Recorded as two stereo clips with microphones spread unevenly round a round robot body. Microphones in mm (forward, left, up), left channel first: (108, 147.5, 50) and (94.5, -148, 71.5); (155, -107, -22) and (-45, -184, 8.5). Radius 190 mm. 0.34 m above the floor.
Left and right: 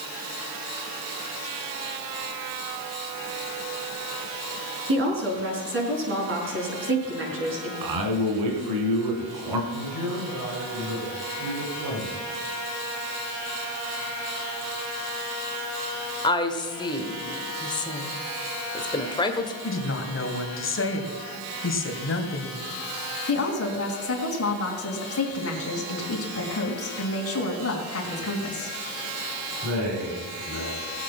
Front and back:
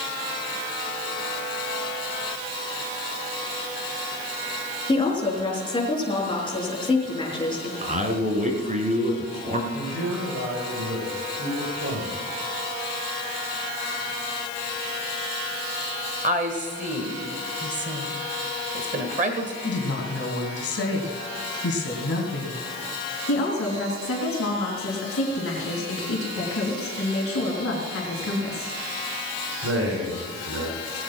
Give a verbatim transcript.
He also pressed several small boxes of safety matches. I will wait for you at the corner here. I will I see, he said. It's been a trifle. He did not know what to say. He said nothing. He also pressed several small boxes of safety matches into each of their coats and made sure Bluff had his compass. They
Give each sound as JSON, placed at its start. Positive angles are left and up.
{"t": 4.9, "sound": "a woman speaking", "azimuth_deg": -45, "distance_m": 6.0}
{"t": 7.8, "sound": "a man speaking", "azimuth_deg": -105, "distance_m": 3.5}
{"t": 9.7, "sound": "a man speaking", "azimuth_deg": -140, "distance_m": 7.5}
{"t": 16.2, "sound": "a woman speaking", "azimuth_deg": 150, "distance_m": 1.3}
{"t": 19.6, "sound": "a woman speaking", "azimuth_deg": 50, "distance_m": 2.5}
{"t": 23.3, "sound": "a woman speaking", "azimuth_deg": 50, "distance_m": 3.0}
{"t": 29.6, "sound": "a man speaking", "azimuth_deg": -145, "distance_m": 5.0}